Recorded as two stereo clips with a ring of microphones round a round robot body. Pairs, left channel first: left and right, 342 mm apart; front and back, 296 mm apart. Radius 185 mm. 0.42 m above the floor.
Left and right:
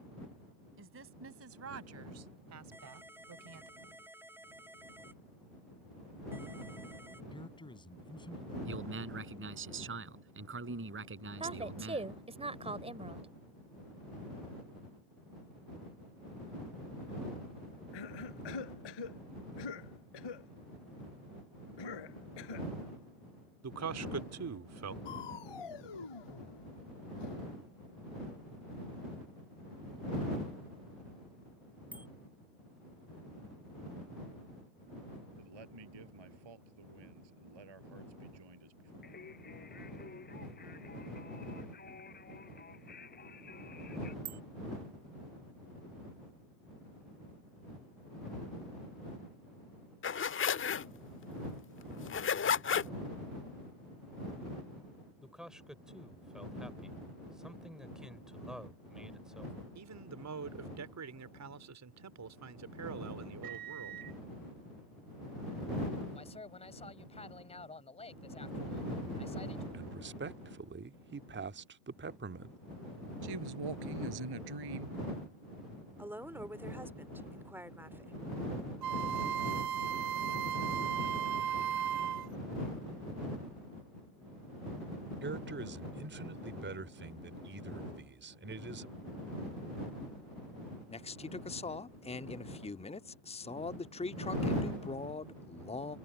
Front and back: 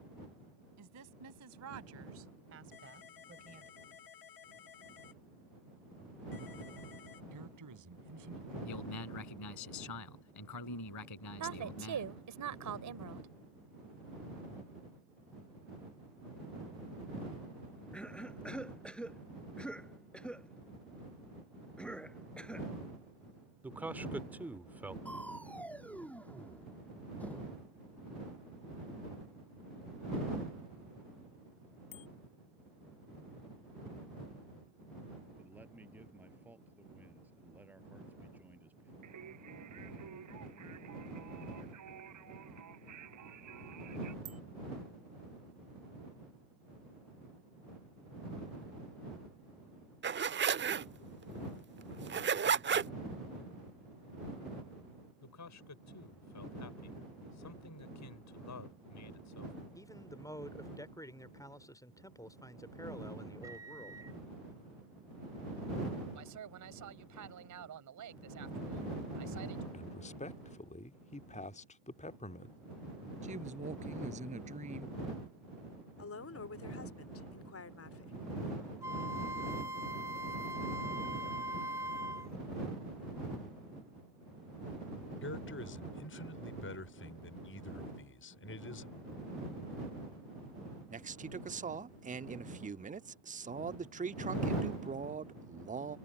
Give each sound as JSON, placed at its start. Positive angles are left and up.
{"t": 0.8, "sound": "a woman speaking", "azimuth_deg": -145}
{"t": 2.7, "sound": "a ringtone", "azimuth_deg": -5}
{"t": 7.3, "sound": "a man speaking", "azimuth_deg": 165}
{"t": 8.7, "sound": "a man speaking", "azimuth_deg": -35}
{"t": 11.4, "sound": "a woman speaking", "azimuth_deg": -160}
{"t": 17.9, "sound": "a cough", "azimuth_deg": 85}
{"t": 23.6, "sound": "a man speaking", "azimuth_deg": -100}
{"t": 25.1, "sound": "crushing", "azimuth_deg": 85}
{"t": 31.9, "sound": "a bicycle bell", "azimuth_deg": -5}
{"t": 35.4, "sound": "a man speaking", "azimuth_deg": -95}
{"t": 39.0, "sound": "singing", "azimuth_deg": 155}
{"t": 44.2, "sound": "a bicycle bell", "azimuth_deg": -130}
{"t": 50.0, "sound": "a zipper", "azimuth_deg": 135}
{"t": 55.2, "sound": "a man speaking", "azimuth_deg": 0}
{"t": 59.8, "sound": "a man speaking", "azimuth_deg": -75}
{"t": 63.4, "sound": "a microwave", "azimuth_deg": -100}
{"t": 66.1, "sound": "a man speaking", "azimuth_deg": 165}
{"t": 69.7, "sound": "a man speaking", "azimuth_deg": -55}
{"t": 73.2, "sound": "a woman speaking", "azimuth_deg": -110}
{"t": 76.0, "sound": "a woman speaking", "azimuth_deg": -10}
{"t": 78.8, "sound": "a flute", "azimuth_deg": -100}
{"t": 85.2, "sound": "a man speaking", "azimuth_deg": -40}
{"t": 90.9, "sound": "a man speaking", "azimuth_deg": 145}